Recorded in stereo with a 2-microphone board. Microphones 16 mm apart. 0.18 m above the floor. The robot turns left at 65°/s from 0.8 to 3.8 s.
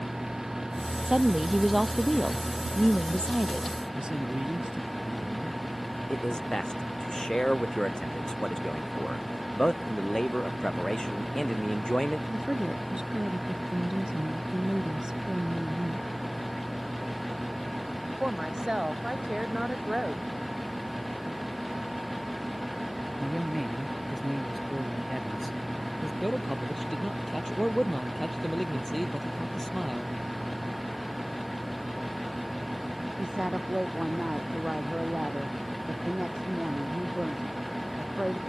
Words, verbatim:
Suddenly he was off the wheel, kneeling beside it. It is best to share with your attendants what is going forward, both in the labor of preparation and in the enjoyment. The frigate was crowded with young gentlemen and ladies pouring in and out. For myself, I cared not a groat. A young man, his name was William Evans. His photo published did not catch or would not catch the malignancy, but he caught the smile. He sat up late one night to write her a letter, but the next morning he burnt it, afraid of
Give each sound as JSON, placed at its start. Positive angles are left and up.
{"t": 1.1, "sound": "a woman speaking", "azimuth_deg": -130}
{"t": 4.0, "sound": "a man speaking", "side_deg": -60}
{"t": 6.1, "sound": "a man speaking", "side_deg": 55}
{"t": 12.3, "sound": "a woman speaking", "side_deg": -50}
{"t": 18.2, "sound": "a woman speaking", "side_deg": -45}
{"t": 23.2, "sound": "a man speaking", "side_deg": 10}
{"t": 26.2, "sound": "a man speaking", "side_deg": 25}
{"t": 33.2, "sound": "a woman speaking", "side_deg": -60}